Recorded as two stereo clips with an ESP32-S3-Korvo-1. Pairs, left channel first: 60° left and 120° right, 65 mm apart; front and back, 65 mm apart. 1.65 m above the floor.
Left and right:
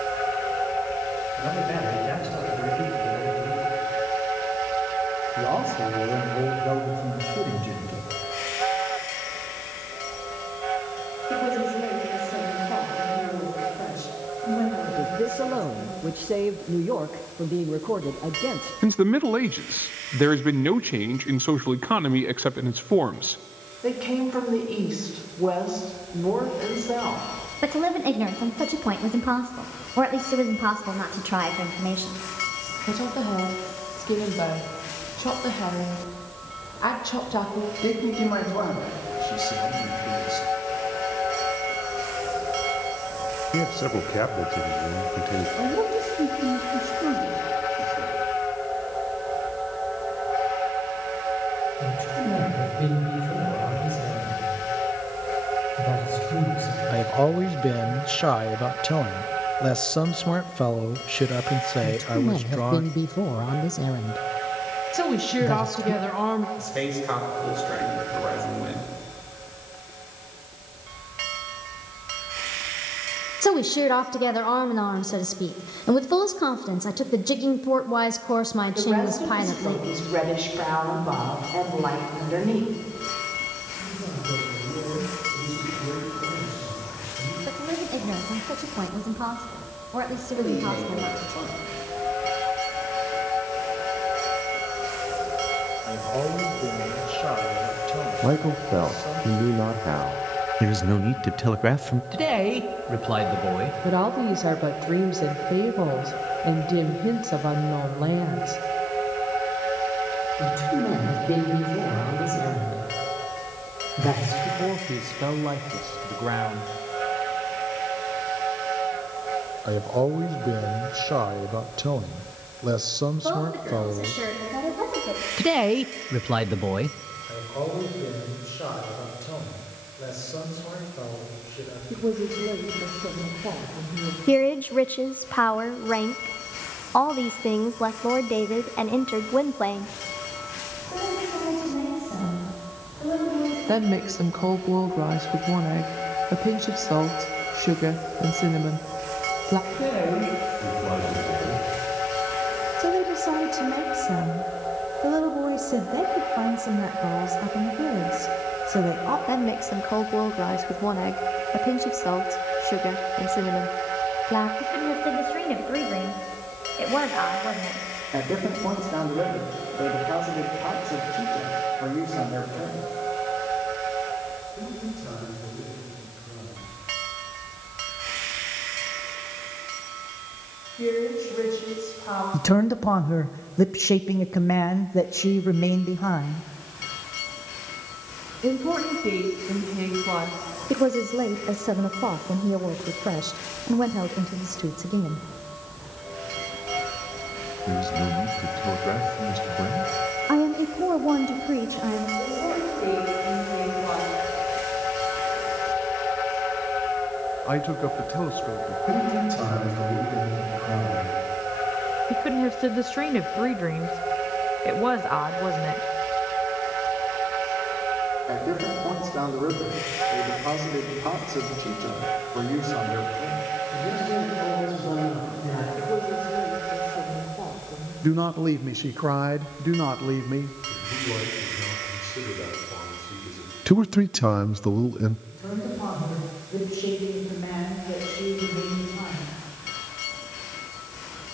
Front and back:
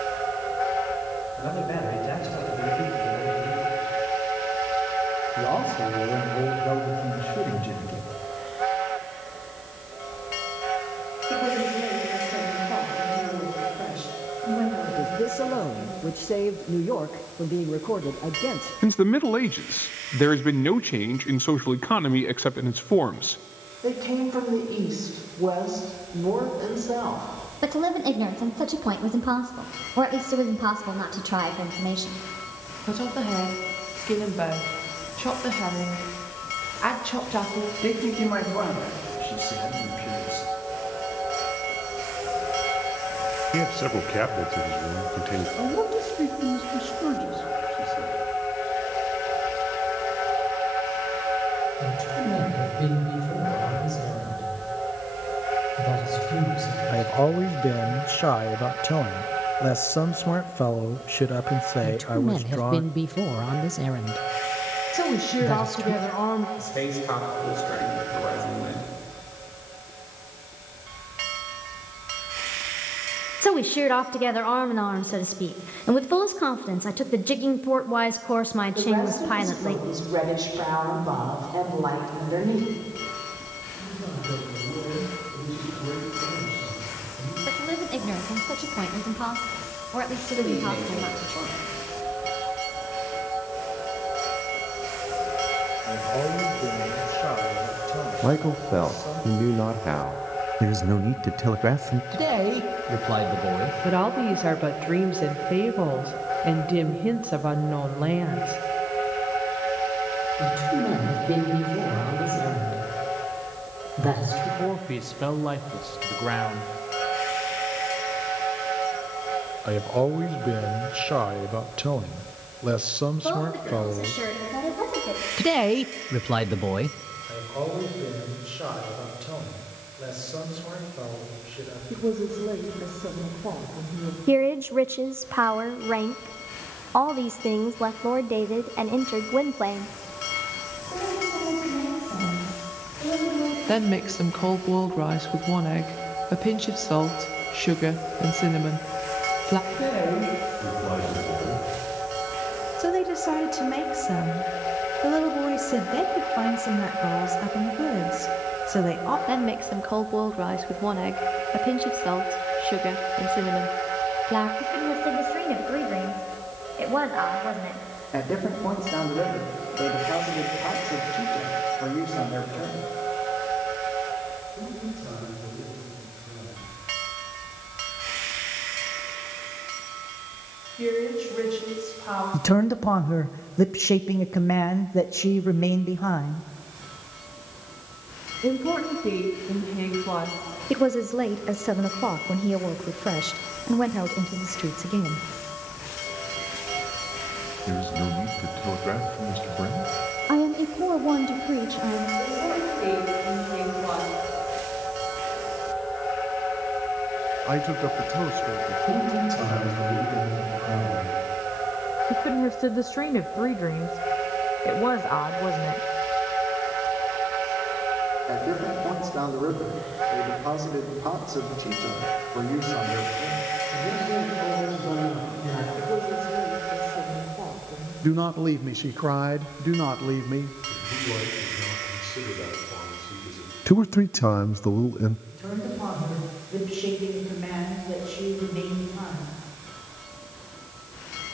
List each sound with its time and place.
1.4 s a man speaking: 10° right, 8 m; by 3.7 s 20° right, 6.5 m
5.4 s a man speaking: 65° right, 4 m
11.3 s a woman speaking: 105° left, 5.5 m
14.9 s a man speaking: 55° right, 1.0 m
18.8 s a man speaking: 60° right, 0.5 m
23.8 s a woman speaking: 165° left, 5.5 m
27.6 s a woman speaking: 175° right, 2.5 m
32.9 s a woman speaking: 75° left, 2.5 m
37.8 s a man speaking: 60° left, 4 m
43.5 s a man speaking: 80° left, 1.2 m
45.6 s a man speaking: 85° right, 3.5 m
51.8 s a man speaking: straight ahead, 7 m
56.9 s a man speaking: 10° right, 0.5 m
61.8 s a man speaking: 85° left, 0.6 m
64.9 s a woman speaking: 25° right, 2 m
66.6 s a man speaking: 30° right, 8.5 m
73.4 s a woman speaking: 60° left, 1.2 m
78.8 s a woman speaking: 170° left, 6.5 m
83.8 s a man speaking: 65° left, 7.5 m
87.5 s a woman speaking: 80° right, 2 m
90.4 s a man speaking: 105° left, 4 m
95.8 s a man speaking: 40° right, 2.5 m
98.2 s a man speaking: 95° right, 0.9 m
100.6 s a man speaking: 150° left, 0.5 m
102.1 s a man speaking: 165° left, 1.8 m
103.8 s a woman speaking: 110° right, 1.6 m
110.4 s a man speaking: 120° left, 4.5 m
114.6 s a man speaking: 90° right, 1.5 m
119.7 s a man speaking: 105° right, 0.9 m
123.2 s a woman speaking: 55° right, 4 m
125.4 s a man speaking: 65° right, 0.5 m
127.3 s a man speaking: 100° left, 6.5 m
131.9 s a woman speaking: 150° right, 4 m
134.3 s a woman speaking: 125° left, 0.7 m
140.9 s a woman speaking: 20° left, 10 m
143.7 s a woman speaking: 85° right, 1.2 m
149.7 s a man speaking: 25° left, 4 m
152.8 s a woman speaking: 90° right, 1.5 m
159.3 s a woman speaking: 110° left, 0.8 m
164.6 s a woman speaking: 125° left, 3 m
168.1 s a man speaking: 55° right, 3.5 m
174.6 s a man speaking: 150° left, 7.5 m
180.8 s a woman speaking: 100° left, 8.5 m
182.3 s a man speaking: 30° left, 0.9 m
188.4 s a woman speaking: 55° right, 2.5 m
190.7 s a woman speaking: 95° right, 1.3 m
197.7 s a man speaking: 65° left, 2 m
200.3 s a woman speaking: 160° right, 1.3 m
202.2 s a woman speaking: 100° left, 7.5 m
207.4 s a man speaking: 125° left, 1.3 m
208.9 s a man speaking: 170° left, 10 m
212.1 s a woman speaking: 35° right, 0.6 m
218.3 s a man speaking: 155° right, 4.5 m
223.7 s a man speaking: 65° left, 6 m
225.8 s a woman speaking: 130° left, 4 m
228.0 s a man speaking: 150° right, 1.0 m
230.7 s a man speaking: 20° left, 5 m
233.7 s a man speaking: 35° right, 0.5 m
235.3 s a man speaking: 95° left, 7 m